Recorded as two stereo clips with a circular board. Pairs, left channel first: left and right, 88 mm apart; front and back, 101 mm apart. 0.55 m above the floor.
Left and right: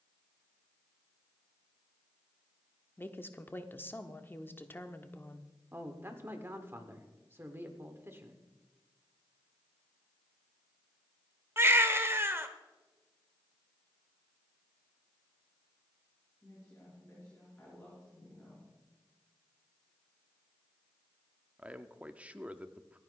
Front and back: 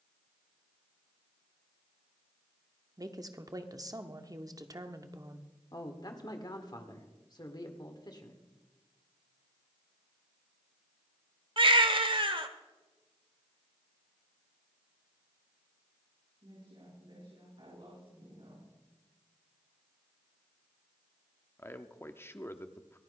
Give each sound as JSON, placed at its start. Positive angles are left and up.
{"t": 3.0, "sound": "a woman speaking", "azimuth_deg": 145, "distance_m": 0.9}
{"t": 5.7, "sound": "a man speaking", "azimuth_deg": -35, "distance_m": 1.7}
{"t": 11.6, "sound": "a baby crying", "azimuth_deg": -150, "distance_m": 1.1}
{"t": 16.4, "sound": "a woman speaking", "azimuth_deg": 160, "distance_m": 7.5}
{"t": 21.6, "sound": "a man speaking", "azimuth_deg": -35, "distance_m": 0.7}